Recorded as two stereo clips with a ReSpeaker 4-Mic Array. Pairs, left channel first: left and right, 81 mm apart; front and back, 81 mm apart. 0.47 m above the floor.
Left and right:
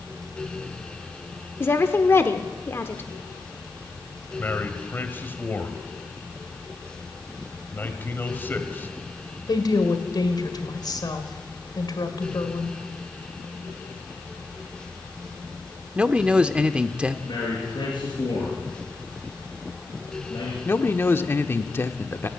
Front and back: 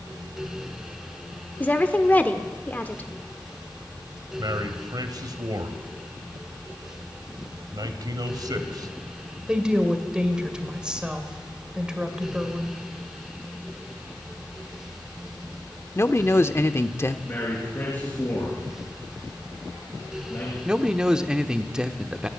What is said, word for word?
Is everything ready? He added. Married Frances Warren. nineteen oh six. They deal with danger to myself, interrupted Berwin. Nobody knows anything definite. Married Frances Warren. Nobody knows anything definite about.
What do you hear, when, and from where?
1.6 s a woman speaking: 55° left, 1.0 m
4.4 s a man speaking: 150° left, 2 m
9.5 s a woman speaking: 105° left, 2 m
15.9 s a man speaking: 20° right, 0.9 m
17.3 s a man speaking: 55° left, 6 m
20.6 s a man speaking: 110° left, 0.9 m